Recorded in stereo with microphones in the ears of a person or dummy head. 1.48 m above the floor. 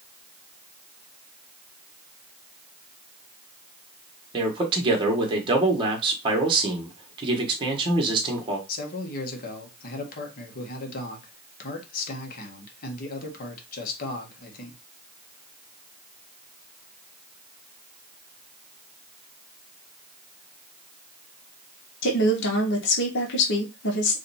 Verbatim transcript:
They are put together with a double lap spiral seam to give expansion-resisting quality. Several years ago, I had a partner who had a dog, part staghound, and the other part just dog, I think. It moved on with sweep after sweep of his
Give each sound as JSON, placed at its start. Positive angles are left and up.
{"t": 4.3, "sound": "a man speaking", "side_deg": -25, "distance_m": 1.3}
{"t": 8.7, "sound": "a man speaking", "side_deg": 55, "distance_m": 1.3}
{"t": 22.0, "sound": "a woman speaking", "side_deg": 65, "distance_m": 1.6}